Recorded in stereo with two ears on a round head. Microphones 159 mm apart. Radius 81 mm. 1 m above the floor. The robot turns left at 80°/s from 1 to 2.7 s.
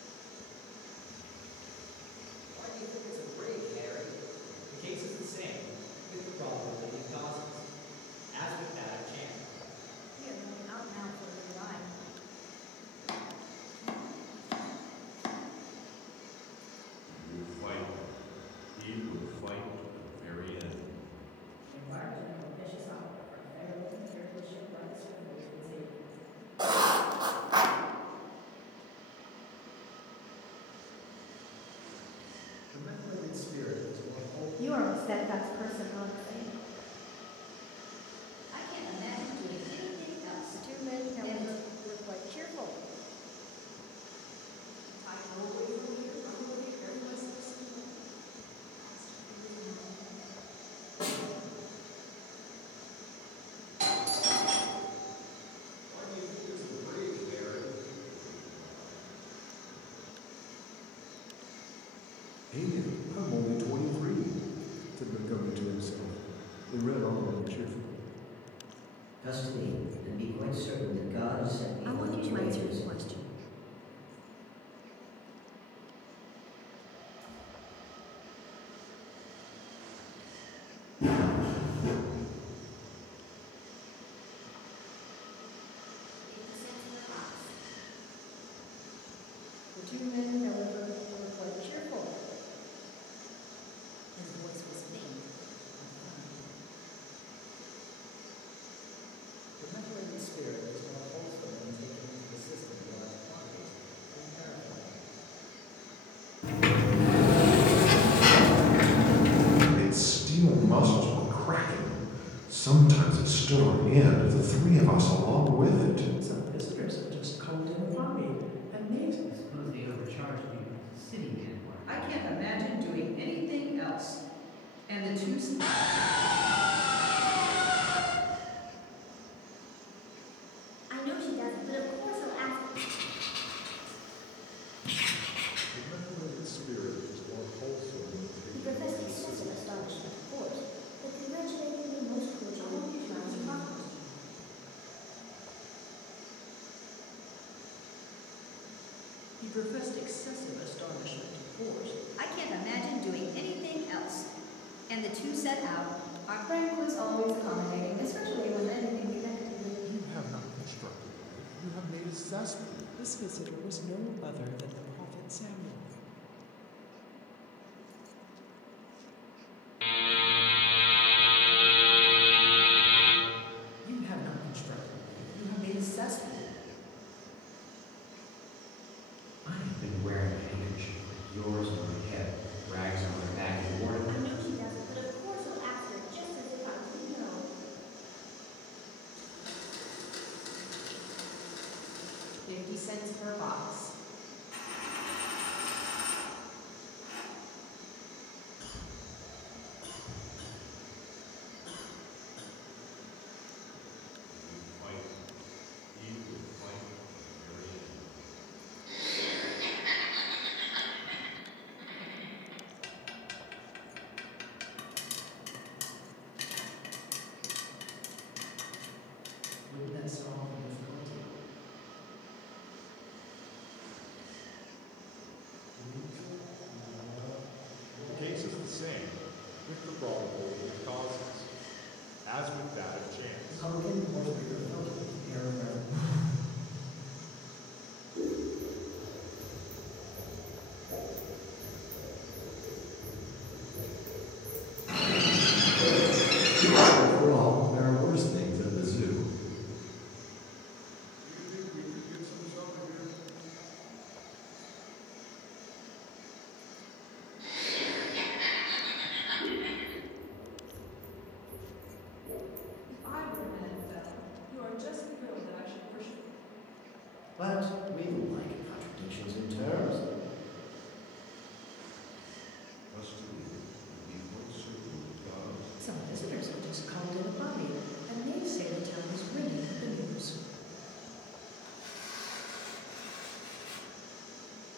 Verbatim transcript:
Why do you think it's a break, Harry? The case is the same, with the problem that it causes, as with that of Chan. We are going out now for a little while. He will fight. He will fight to the very end. Embarked on an ambitious hour for a federal imperial ship runs from the Ocean Sea. The methylated spirit is more hope. You are a steadfast person, Alexei. I can't imagine doing anything else. Too many of them were quite cheerful. I go away from here. I'm away. Everybody's listening. Why do you think there's a break, Harry? Hey, I'm only twenty-three, said Montgomery to himself. He read on more cheerfully. Destiny, and be quite certain that God has sent me. I want you to answer this question. The two men, however, were quite cheerful. His voice was faint. The methylated spirit is more wholesome when taken into the system in large quantities than terrifying. Its steel muscles were cracking. Sometimes it stood on end, the three of us along with it. Some visitors have just called in upon me. Amazing. Suppose they overcharged you sitting in one. I can't imagine doing anything else. And the two... I know she doesn't, but of course I'll ask. The methylated spirit is more wholesome. He professed excessive astonishment, of course, but congratulated me most cordially on his progress. He professed excessive astonishment, of course. I can't imagine doing anything else. And the two set out. Our Frank was always accommodating, especially when anything connected with. You have not constructed. You have made assessment. This visitor was no other than the prophet Samuel. You have not constructed. You have made assessment. I have been wearing a handkerchief like yours on my head, rags on my back and worn. I know she doesn't, but of course I'll ask her just as if I didn't know. Fifty cents per box. Wouldn't that solve the difficulty? The case is the same, with the probability of causes, as with that of chance. Republican or Republican error. After all, there are worse things at the zoo. But we don't like contradictions in terms. Some visitors have just called in a body, and they say the town is ringing with the news.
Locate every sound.
2.5 s a man speaking: 35° right (ahead or behind), 1.7 m; by 4.6 s 45° right (ahead or behind), 1.7 m
4.7 s a man speaking: 40° right (ahead or behind), 1.1 m
10.2 s a woman speaking: centre (ahead or behind), 1.1 m
13.1 s chopping: 30° left (ahead or behind), 0.5 m
17.1 s a man speaking: 65° left (ahead or behind), 1.6 m
21.6 s a man speaking: 65° right (ahead or behind), 2.0 m
26.6 s writing: 25° right (ahead or behind), 0.5 m
32.7 s a man speaking: 75° right (ahead or behind), 1.4 m
34.6 s a woman speaking: 5° left (ahead or behind), 0.7 m
38.5 s a woman speaking: 25° right (ahead or behind), 1.7 m
40.5 s a woman speaking: 5° right (ahead or behind), 0.8 m
44.9 s a woman speaking: 80° left, 1.7 m
51.0 s a snare drum: 30° left (ahead or behind), 2 m
53.8 s a doorbell: 40° right (ahead or behind), 0.8 m
55.9 s a man speaking: 65° right (ahead or behind), 1.7 m
62.5 s a man speaking: 35° left (ahead or behind), 0.8 m
69.2 s a man speaking: 50° right (ahead or behind), 1.9 m
71.8 s a woman speaking: 80° right, 0.8 m
77.2 s tearing paper: 35° right (ahead or behind), 1.5 m
81.0 s running footsteps: 35° left (ahead or behind), 1.1 m
86.3 s a woman speaking: 50° right (ahead or behind), 1.3 m
89.8 s a woman speaking: 30° left (ahead or behind), 0.8 m
94.2 s a woman speaking: 65° left (ahead or behind), 1.0 m
99.6 s a man speaking: 30° left (ahead or behind), 1.1 m
106.4 s a sliding door: 50° left (ahead or behind), 0.6 m
109.8 s a man speaking: 15° right (ahead or behind), 1.0 m
116.2 s a woman speaking: 65° right (ahead or behind), 1.2 m
119.3 s a man speaking: 45° right (ahead or behind), 1.0 m
121.9 s a woman speaking: 55° right (ahead or behind), 1.4 m
125.6 s a scream: 30° left (ahead or behind), 1.1 m
130.9 s a woman speaking: 65° left (ahead or behind), 1.6 m
132.8 s writing: 65° left (ahead or behind), 1.0 m
135.8 s a man speaking: 25° left (ahead or behind), 0.8 m
138.5 s a woman speaking: 20° right (ahead or behind), 0.8 m
142.6 s a woman speaking: 15° left (ahead or behind), 1.8 m
149.4 s a woman speaking: 65° left (ahead or behind), 1.0 m
152.2 s a woman speaking: 55° left (ahead or behind), 0.9 m
156.5 s a woman speaking: 20° right (ahead or behind), 1.9 m
159.8 s a man speaking: 25° right (ahead or behind), 0.5 m
163.0 s a woman speaking: 35° left (ahead or behind), 0.6 m
169.8 s a buzzer: 45° left (ahead or behind), 0.9 m
173.8 s a man speaking: 50° left (ahead or behind), 1.2 m
179.4 s a man speaking: 25° right (ahead or behind), 1.1 m
184.1 s a woman speaking: 35° right (ahead or behind), 0.9 m
189.2 s a blender: 65° left (ahead or behind), 1.1 m
192.5 s a woman speaking: 20° left (ahead or behind), 0.9 m
194.5 s a dropped coin: 65° left (ahead or behind), 2.5 m
198.6 s a cough: 70° left (ahead or behind), 0.8 m
204.2 s a man speaking: 80° left, 1.8 m
208.9 s laughter: 20° right (ahead or behind), 0.9 m
212.8 s ticking: 50° left (ahead or behind), 0.8 m
214.8 s a pop: 35° left (ahead or behind), 0.6 m
219.7 s a man speaking: 75° right (ahead or behind), 1.6 m
225.8 s a man speaking: 70° right (ahead or behind), 2 m
228.1 s a man speaking: 25° right (ahead or behind), 0.6 m
233.5 s a man speaking: centre (ahead or behind), 2.5 m
235.9 s a phone buzzing: 30° right (ahead or behind), 2 m
238.2 s scissors: 60° right (ahead or behind), 1.4 m
244.9 s a bird: 5° left (ahead or behind), 1.9 m
247.0 s a man speaking: 50° left (ahead or behind), 0.9 m
251.2 s a man speaking: 75° right (ahead or behind), 1.3 m
257.4 s laughter: 60° right (ahead or behind), 2.0 m
259.4 s scissors: 65° right (ahead or behind), 0.9 m
262.9 s a woman speaking: 25° left (ahead or behind), 1.6 m
267.4 s a man speaking: 35° left (ahead or behind), 1.6 m
272.9 s a man speaking: 40° right (ahead or behind), 1.1 m
275.8 s a woman speaking: 55° right (ahead or behind), 0.9 m
281.6 s tearing paper: 25° left (ahead or behind), 1.3 m